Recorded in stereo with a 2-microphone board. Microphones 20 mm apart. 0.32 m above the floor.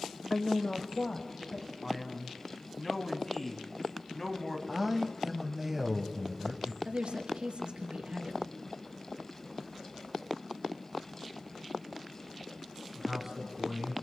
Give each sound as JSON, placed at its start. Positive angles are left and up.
{"t": 0.3, "sound": "a woman speaking", "side_deg": 15, "distance_m": 1.0}
{"t": 1.8, "sound": "a man speaking", "side_deg": 25, "distance_m": 2.0}
{"t": 4.7, "sound": "a man speaking", "side_deg": -15, "distance_m": 1.5}
{"t": 6.8, "sound": "a woman speaking", "side_deg": -70, "distance_m": 4.5}
{"t": 13.0, "sound": "a man speaking", "side_deg": 5, "distance_m": 3.5}